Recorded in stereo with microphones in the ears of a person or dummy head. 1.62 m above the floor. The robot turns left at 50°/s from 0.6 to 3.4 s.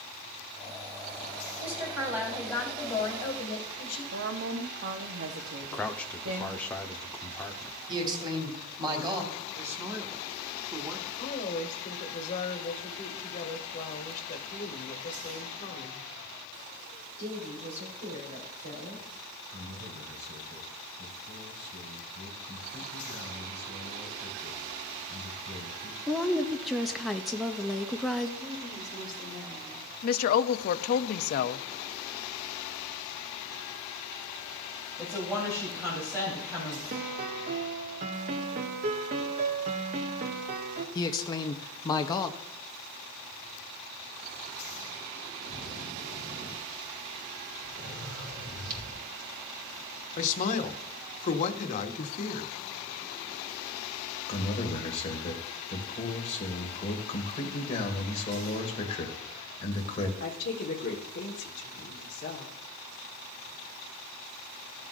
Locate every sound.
1.6 s a woman speaking: 145° right, 3 m; by 4.0 s 125° left, 3 m
4.1 s a woman speaking: 75° right (ahead or behind), 1.1 m
5.6 s a man speaking: 10° left (ahead or behind), 0.8 m
7.9 s a man speaking: 25° right (ahead or behind), 2 m
9.6 s a man speaking: 10° right (ahead or behind), 1.8 m
11.2 s a woman speaking: 40° left (ahead or behind), 1.2 m
17.2 s a woman speaking: 75° right (ahead or behind), 4 m
19.5 s a man speaking: 85° right, 4.5 m
26.1 s a woman speaking: centre (ahead or behind), 0.6 m
28.4 s a woman speaking: centre (ahead or behind), 4 m
30.0 s a woman speaking: 55° left (ahead or behind), 0.6 m
35.0 s a woman speaking: 10° right (ahead or behind), 3 m
36.9 s a piano: 35° right (ahead or behind), 0.6 m
41.0 s a man speaking: 20° left (ahead or behind), 0.7 m
45.5 s a zipper: 60° right (ahead or behind), 3.5 m
50.2 s a man speaking: 45° left (ahead or behind), 1.1 m
54.3 s a man speaking: 40° left (ahead or behind), 1.8 m
60.2 s a woman speaking: 55° left (ahead or behind), 1.4 m